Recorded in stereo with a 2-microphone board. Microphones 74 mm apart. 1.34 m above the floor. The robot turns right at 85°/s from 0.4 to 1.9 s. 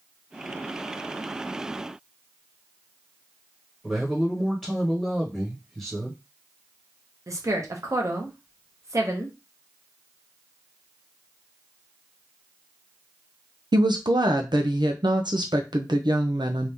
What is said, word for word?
But I have a little more time allowed me, he said. The spirit of Koro, seven. He was glad that he had not suspected the young men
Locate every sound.
3.8 s a man speaking: 10° right (ahead or behind), 1.2 m
7.3 s a woman speaking: 45° right (ahead or behind), 1.1 m
13.7 s a woman speaking: 75° right (ahead or behind), 0.5 m